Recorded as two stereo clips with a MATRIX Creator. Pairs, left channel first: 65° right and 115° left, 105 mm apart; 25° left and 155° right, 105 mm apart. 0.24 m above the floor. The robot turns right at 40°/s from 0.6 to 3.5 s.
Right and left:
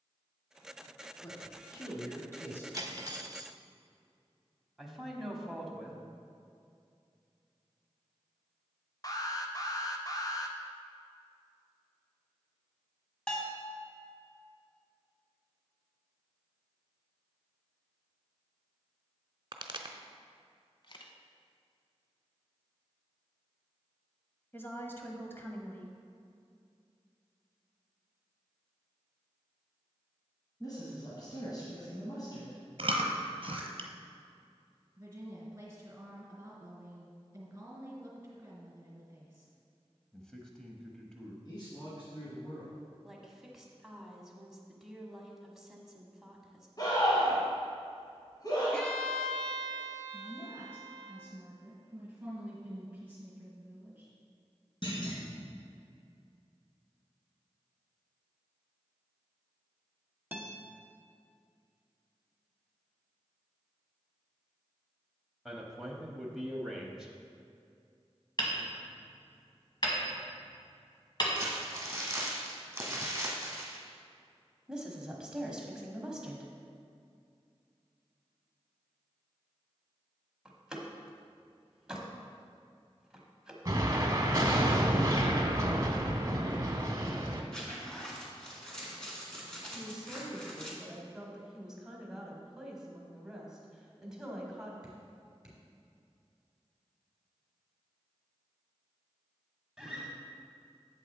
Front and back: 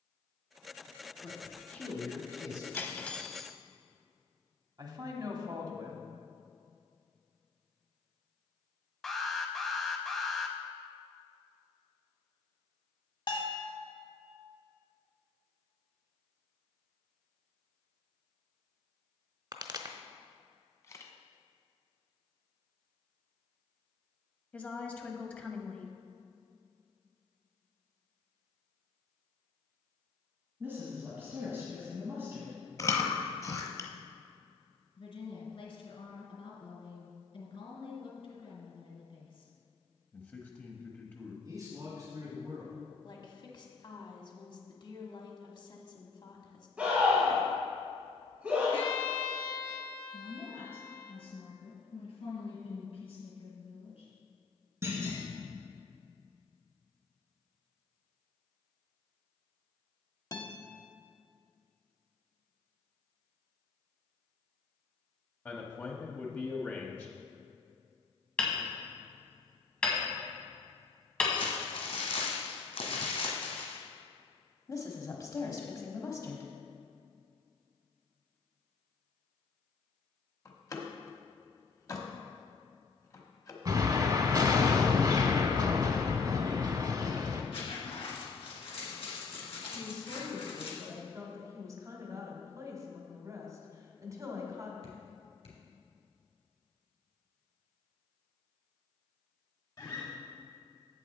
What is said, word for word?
I find no fault with. His eyes twinkled cunningly. Missus is upstairs fixing the mustard. Virginia placed her arm about Lorraine and calmly looked her grandmother in the face. In sixteen fifty-two, he slogs through the world. Like fixed eyes whence the dear light of sense and thought has... Nat, asked Margaret, who had formerly been the peacemaker of the village. An appointment would be arranged. Missus is upstairs fixing the mustard. He insulted me until I felt that he was kind of out of place among the rest, until I caught...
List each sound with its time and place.
1.2 s a man speaking: 65° right, 1.7 m; by 2.6 s 10° right, 1.7 m
2.7 s cutlery clinking: 80° left, 0.6 m; by 3.5 s 110° left, 0.6 m
4.8 s a man speaking: 160° right, 1.2 m
9.0 s an alarm: 60° right, 0.8 m
13.3 s a bell: 10° left, 1.4 m
19.5 s a pop: 155° left, 0.7 m
20.8 s a camera shutter: 35° right, 0.8 m
24.5 s a woman speaking: 35° right, 1.0 m
30.6 s a woman speaking: 95° right, 1.7 m
32.8 s chewing: 80° left, 0.9 m
35.0 s a woman speaking: 45° left, 2.5 m
40.1 s a man speaking: 5° left, 0.9 m
41.5 s a man speaking: 110° right, 2.5 m
43.0 s a woman speaking: 30° left, 1.3 m
46.8 s a scream: 85° right, 1.3 m
48.7 s a violin: 15° left, 1.2 m
50.1 s a woman speaking: 40° left, 2.5 m
54.8 s a clunk: 95° right, 2.5 m
60.3 s a guitar: 50° left, 1.0 m
65.5 s a man speaking: 35° left, 1.0 m
68.4 s hammering: 50° right, 1.7 m
71.3 s crumpling: 50° left, 1.9 m
74.7 s a woman speaking: 35° left, 1.3 m
80.5 s a door slam: 35° left, 1.1 m
83.7 s an explosion: 160° left, 0.9 m
87.5 s a zipper: 15° left, 2 m
89.7 s a woman speaking: 165° right, 1.6 m
94.8 s dripping: 30° left, 3 m
99.8 s a guitar: 30° left, 1.5 m